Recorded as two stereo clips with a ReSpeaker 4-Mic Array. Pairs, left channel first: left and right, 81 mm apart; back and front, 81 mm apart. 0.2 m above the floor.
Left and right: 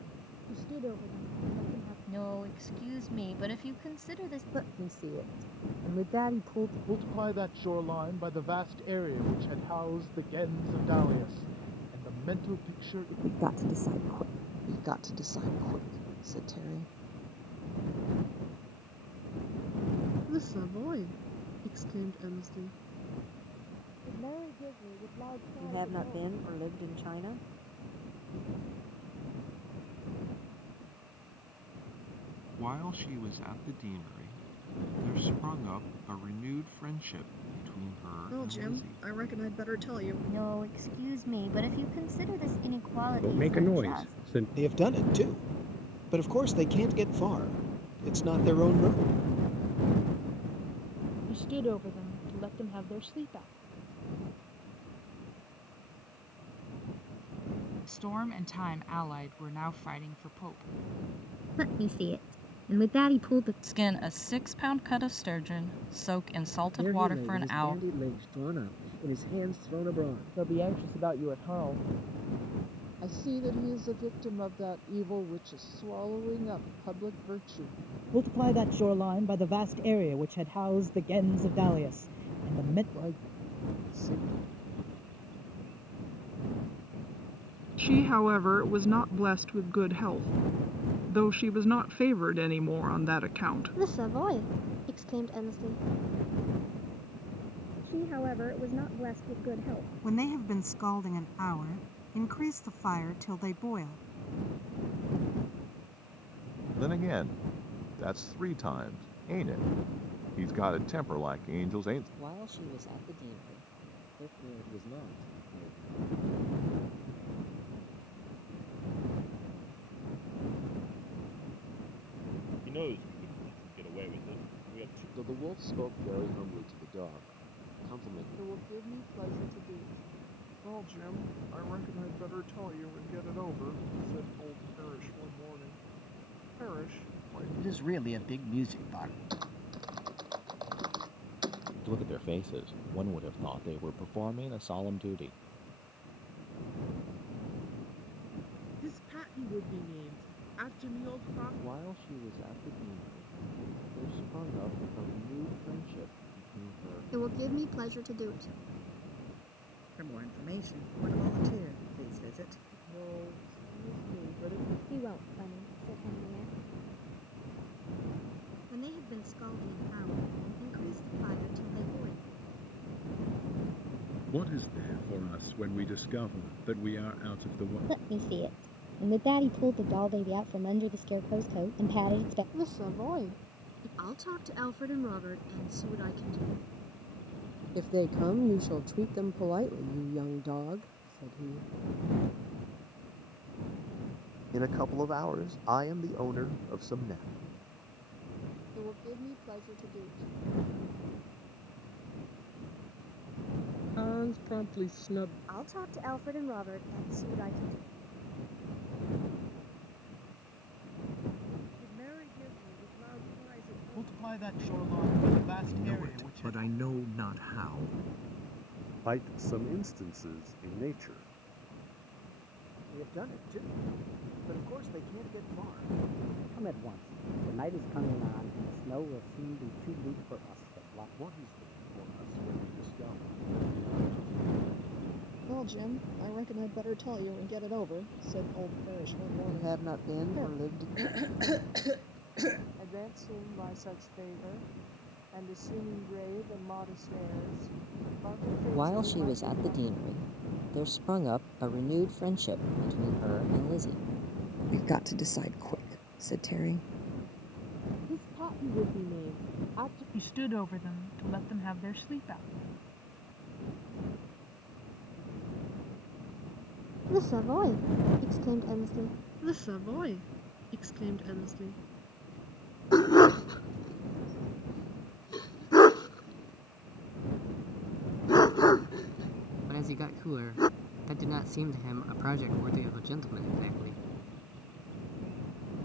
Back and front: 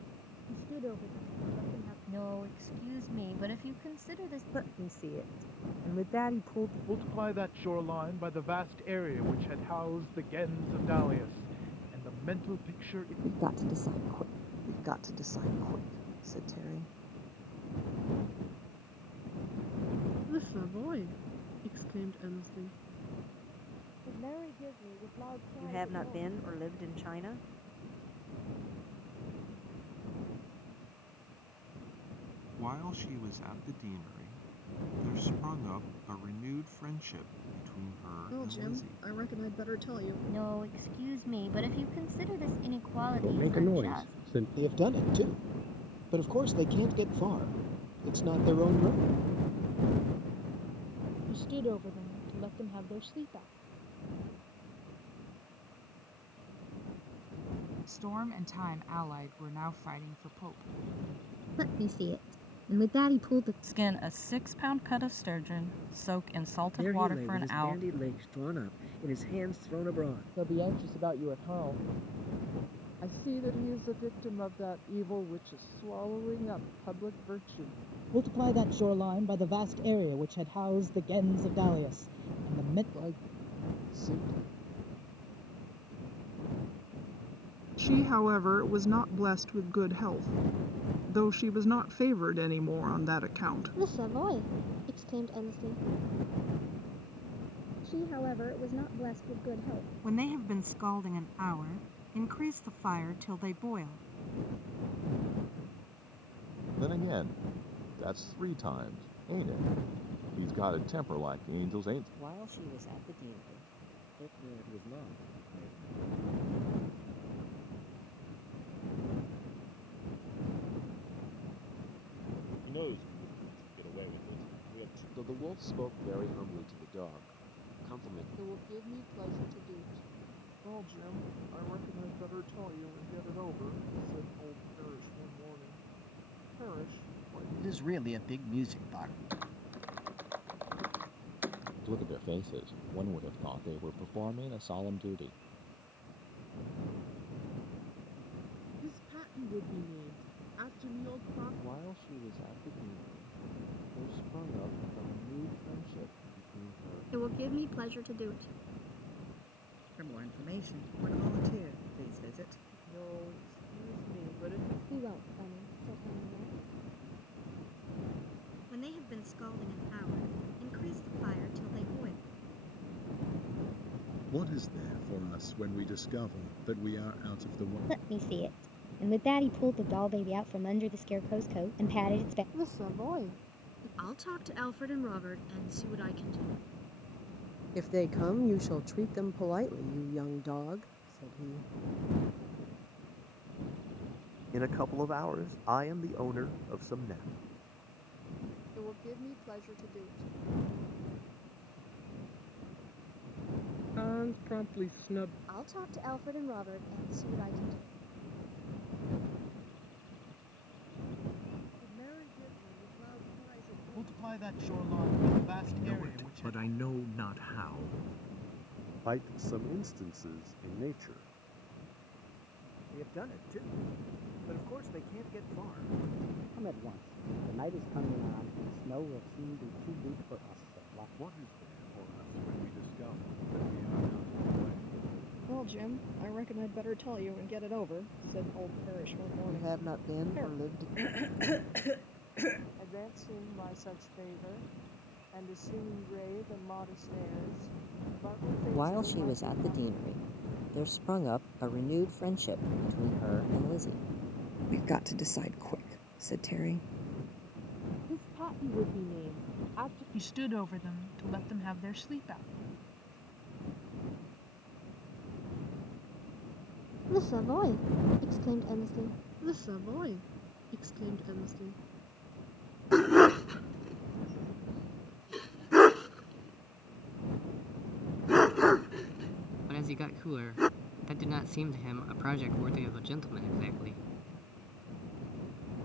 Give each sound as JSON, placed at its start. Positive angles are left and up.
{"t": 0.5, "sound": "a woman speaking", "azimuth_deg": -65}
{"t": 2.1, "sound": "a woman speaking", "azimuth_deg": 15}
{"t": 4.5, "sound": "a woman speaking", "azimuth_deg": -120}
{"t": 6.9, "sound": "a man speaking", "azimuth_deg": -70}
{"t": 13.2, "sound": "a woman speaking", "azimuth_deg": -35}
{"t": 14.7, "sound": "a woman speaking", "azimuth_deg": -55}
{"t": 20.3, "sound": "a woman speaking", "azimuth_deg": -65}
{"t": 24.1, "sound": "a woman speaking", "azimuth_deg": 115}
{"t": 25.6, "sound": "a woman speaking", "azimuth_deg": -80}
{"t": 32.6, "sound": "a man speaking", "azimuth_deg": -35}
{"t": 38.3, "sound": "a woman speaking", "azimuth_deg": 180}
{"t": 40.3, "sound": "a woman speaking", "azimuth_deg": -55}
{"t": 43.2, "sound": "a man speaking", "azimuth_deg": -5}
{"t": 44.6, "sound": "a man speaking", "azimuth_deg": 0}
{"t": 51.3, "sound": "a woman speaking", "azimuth_deg": -15}
{"t": 57.9, "sound": "a woman speaking", "azimuth_deg": 15}
{"t": 61.6, "sound": "a woman speaking", "azimuth_deg": -15}
{"t": 63.6, "sound": "a woman speaking", "azimuth_deg": -15}
{"t": 66.8, "sound": "a man speaking", "azimuth_deg": -90}
{"t": 70.4, "sound": "a woman speaking", "azimuth_deg": -25}
{"t": 73.0, "sound": "a woman speaking", "azimuth_deg": -115}
{"t": 78.1, "sound": "a man speaking", "azimuth_deg": -30}
{"t": 82.9, "sound": "a man speaking", "azimuth_deg": -35}
{"t": 87.8, "sound": "a woman speaking", "azimuth_deg": -25}
{"t": 93.8, "sound": "a woman speaking", "azimuth_deg": -10}
{"t": 97.8, "sound": "a woman speaking", "azimuth_deg": -150}
{"t": 100.0, "sound": "a woman speaking", "azimuth_deg": 55}
{"t": 106.8, "sound": "a man speaking", "azimuth_deg": -10}
{"t": 112.2, "sound": "a man speaking", "azimuth_deg": -55}
{"t": 114.4, "sound": "a man speaking", "azimuth_deg": 115}
{"t": 122.7, "sound": "a man speaking", "azimuth_deg": -150}
{"t": 125.2, "sound": "a man speaking", "azimuth_deg": -90}
{"t": 128.4, "sound": "a woman speaking", "azimuth_deg": -35}
{"t": 130.6, "sound": "a woman speaking", "azimuth_deg": -15}
{"t": 137.6, "sound": "a man speaking", "azimuth_deg": 60}
{"t": 139.3, "sound": "typing on a keyboard", "azimuth_deg": -65}
{"t": 141.8, "sound": "a man speaking", "azimuth_deg": -15}
{"t": 148.8, "sound": "a woman speaking", "azimuth_deg": 5}
{"t": 151.6, "sound": "a man speaking", "azimuth_deg": -160}
{"t": 157.1, "sound": "a woman speaking", "azimuth_deg": -60}
{"t": 160.0, "sound": "a woman speaking", "azimuth_deg": -50}
{"t": 162.9, "sound": "a woman speaking", "azimuth_deg": -95}
{"t": 164.9, "sound": "a woman speaking", "azimuth_deg": 15}
{"t": 168.7, "sound": "a woman speaking", "azimuth_deg": -95}
{"t": 174.3, "sound": "a man speaking", "azimuth_deg": 155}
{"t": 177.9, "sound": "a woman speaking", "azimuth_deg": -100}
{"t": 182.5, "sound": "a woman speaking", "azimuth_deg": -50}
{"t": 184.0, "sound": "a woman speaking", "azimuth_deg": -85}
{"t": 187.8, "sound": "a woman speaking", "azimuth_deg": -90}
{"t": 194.5, "sound": "a man speaking", "azimuth_deg": -60}
{"t": 198.8, "sound": "a woman speaking", "azimuth_deg": -95}
{"t": 204.0, "sound": "a woman speaking", "azimuth_deg": 115}
{"t": 205.5, "sound": "a woman speaking", "azimuth_deg": -30}
{"t": 211.8, "sound": "a woman speaking", "azimuth_deg": -150}
{"t": 213.9, "sound": "a man speaking", "azimuth_deg": 60}
{"t": 215.7, "sound": "a man speaking", "azimuth_deg": -130}
{"t": 219.1, "sound": "a man speaking", "azimuth_deg": -40}
{"t": 222.9, "sound": "a man speaking", "azimuth_deg": -120}
{"t": 226.5, "sound": "a man speaking", "azimuth_deg": -30}
{"t": 231.2, "sound": "a man speaking", "azimuth_deg": -110}
{"t": 235.5, "sound": "a woman speaking", "azimuth_deg": -70}
{"t": 239.5, "sound": "a woman speaking", "azimuth_deg": -50}
{"t": 241.0, "sound": "a cough", "azimuth_deg": -120}
{"t": 242.8, "sound": "a woman speaking", "azimuth_deg": -130}
{"t": 248.7, "sound": "a man speaking", "azimuth_deg": -130}
{"t": 254.7, "sound": "a woman speaking", "azimuth_deg": 130}
{"t": 258.1, "sound": "a woman speaking", "azimuth_deg": -75}
{"t": 260.1, "sound": "a woman speaking", "azimuth_deg": 90}
{"t": 267.1, "sound": "a woman speaking", "azimuth_deg": -135}
{"t": 269.4, "sound": "a woman speaking", "azimuth_deg": -5}
{"t": 272.9, "sound": "a dog barking", "azimuth_deg": 90}
{"t": 279.7, "sound": "a man speaking", "azimuth_deg": -80}